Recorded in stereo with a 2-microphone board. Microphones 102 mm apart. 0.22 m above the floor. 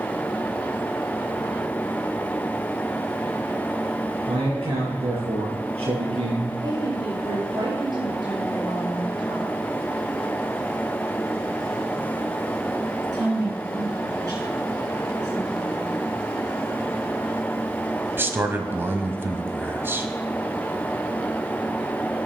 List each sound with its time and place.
4.3 s a man speaking: 70° right (ahead or behind), 5.5 m
6.6 s a woman speaking: 45° right (ahead or behind), 5 m
13.1 s a woman speaking: 40° right (ahead or behind), 3.5 m
18.2 s a man speaking: 20° right (ahead or behind), 1.1 m